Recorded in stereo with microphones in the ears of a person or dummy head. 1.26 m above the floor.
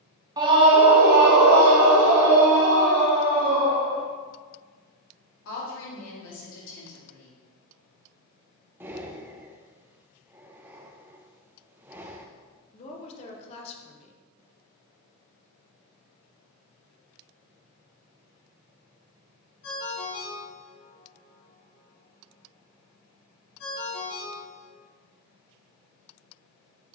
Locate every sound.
0.4 s a scream: 25° right (ahead or behind), 1.0 m; by 4.0 s 65° right (ahead or behind), 2.5 m
5.5 s a woman speaking: 80° left, 2 m
8.8 s breathing: 15° right (ahead or behind), 0.6 m
12.7 s a woman speaking: 35° left (ahead or behind), 1.1 m
19.6 s a ringtone: 60° left (ahead or behind), 2 m